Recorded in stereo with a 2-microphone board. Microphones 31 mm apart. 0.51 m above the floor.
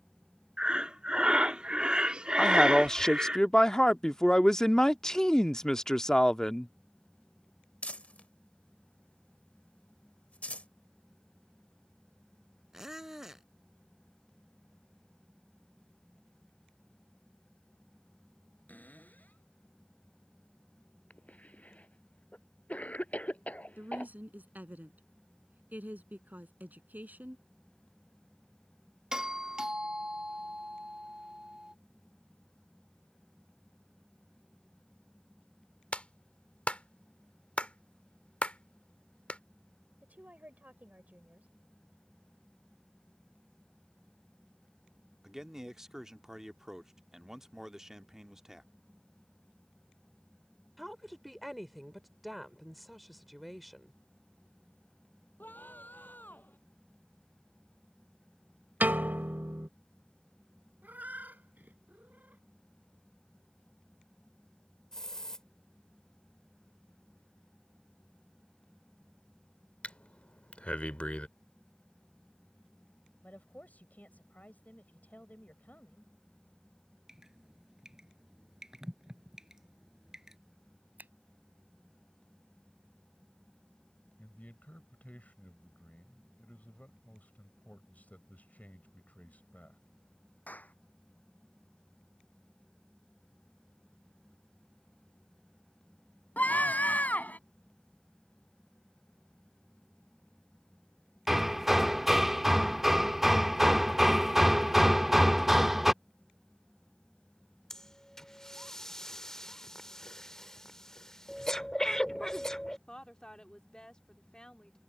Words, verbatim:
I had all Shakespeare by heart before I was in my teens, Mister Salvin. The reason is evident. It is because education The two I heard talking are juniors. Again the excursion party approached, and once more the champagne was tapped. How could it be anything but damp in such a situation? Heavy breathing. But of course you can't surprise them if you tell them you're coming. In the interpretation of the dream, it is of utmost importance that this change be traced back. Father thought it was best for the family to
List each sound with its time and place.
0.6 s breathing: 30° right (ahead or behind)
2.4 s a woman speaking: 20° left (ahead or behind)
7.8 s crumpling: 50° left (ahead or behind)
12.7 s a squeak: 15° right (ahead or behind)
18.7 s a cupboard door: 65° left (ahead or behind)
21.1 s a cough: 55° left (ahead or behind)
23.8 s a woman speaking: 70° right (ahead or behind)
29.1 s a doorbell: 20° right (ahead or behind)
35.9 s a clap: 45° left (ahead or behind)
40.0 s a woman speaking: 60° right (ahead or behind)
45.2 s a man speaking: 10° right (ahead or behind)
50.8 s a woman speaking: centre (ahead or behind)
55.4 s a scream: 75° left (ahead or behind)
58.8 s a piano: 85° right
60.8 s a cat meowing: 70° right (ahead or behind)
64.9 s a hiss: 15° left (ahead or behind)
69.8 s breathing: 50° left (ahead or behind)
73.2 s a woman speaking: 60° left (ahead or behind)
77.1 s dripping: 20° right (ahead or behind)
81.0 s a finger snap: 75° right (ahead or behind)
84.2 s a man speaking: 60° left (ahead or behind)
90.5 s a clap: 55° left (ahead or behind)
96.4 s a scream: 65° left (ahead or behind)
101.3 s hammering: 5° right (ahead or behind)
107.7 s breathing: 20° left (ahead or behind)
112.9 s a woman speaking: 25° left (ahead or behind)